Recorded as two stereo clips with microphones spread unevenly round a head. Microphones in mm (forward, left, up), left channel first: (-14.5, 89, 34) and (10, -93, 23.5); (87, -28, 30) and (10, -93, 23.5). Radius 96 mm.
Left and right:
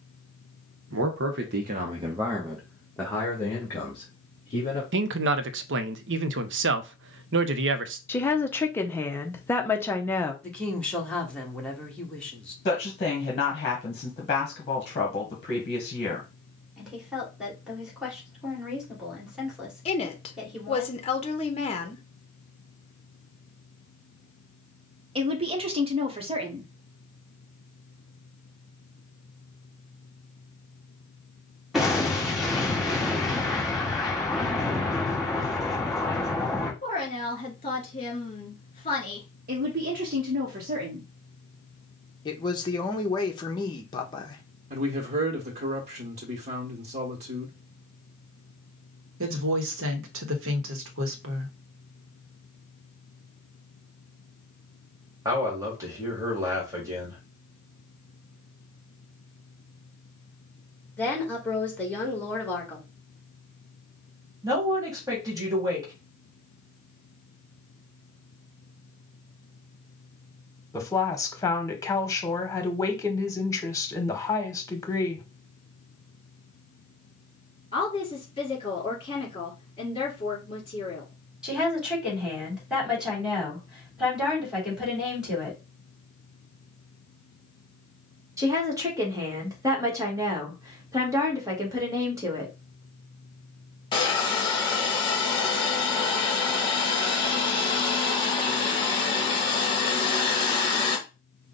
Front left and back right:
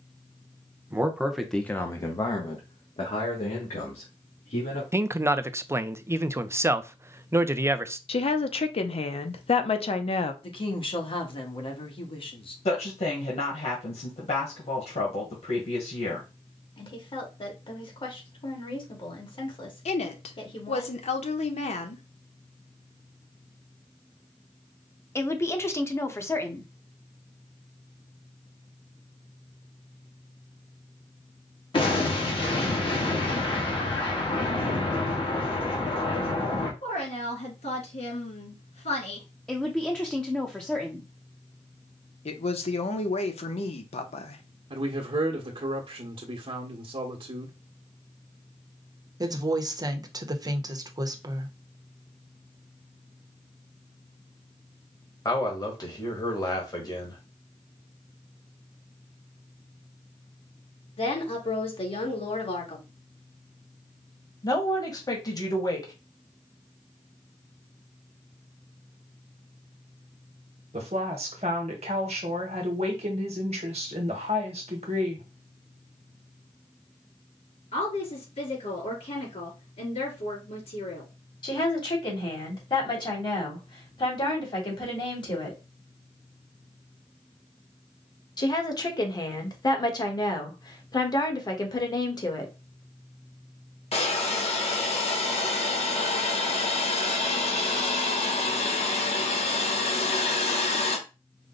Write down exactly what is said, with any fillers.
More perfect the economic environment, the higher the incomes, even if Kane could not have explained, even to himself, nor did he ever. She has a trick in hand, that much I know. The king shall have them whenever he wishes. Such a thing had not happened since the basketball trouble the previous year. And he felt that though his questions were unreasonable and senseless, in it yet he was an elderly man. It would be interesting to know for certain. Coronel had thought him funny. It would be interesting to know for certain. It was the only way for me, Papa. And we have heard of the corruption to be found in solitude. Its voice sank to the faintest whisper. How I love to hear her laugh again. Then uprose the young Lord of Arkle. No one expected you to wake. The flask found at Calshor had awakened his interest in the highest degree. All this is physical or chemical, and therefore material. She has a trick in hand, that much I know, but I'm darned if I can put a name to it. She has a trick in hand, that much I know, but I'm darned if I can put a name to it.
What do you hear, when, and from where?
0.9 s a man speaking: 70° right, 1.0 m; by 4.8 s 40° left, 2.5 m
4.9 s a man speaking: 75° right, 0.6 m
8.1 s a woman speaking: 20° left, 0.7 m
10.4 s a woman speaking: 15° left, 1.4 m
12.7 s a woman speaking: 40° left, 1.4 m
16.8 s a woman speaking: 5° left, 2 m
19.9 s a woman speaking: 40° left, 0.9 m
25.1 s a woman speaking: 25° right, 1.1 m
31.7 s an explosion: 10° left, 1.7 m
36.8 s a woman speaking: 40° left, 2 m
39.5 s a woman speaking: 40° right, 0.9 m
42.2 s a man speaking: 30° left, 0.9 m
44.7 s a man speaking: 115° right, 1.2 m
49.2 s a woman speaking: 90° right, 1.0 m
55.2 s a man speaking: 10° right, 1.8 m
61.0 s a woman speaking: 15° left, 2.0 m
64.4 s a man speaking: 10° right, 1.8 m
70.7 s a woman speaking: 170° left, 1.1 m
77.7 s a woman speaking: 30° left, 3.5 m
81.4 s a woman speaking: 5° left, 3 m
88.4 s a woman speaking: 10° right, 1.5 m
93.9 s a hiss: 35° left, 1.5 m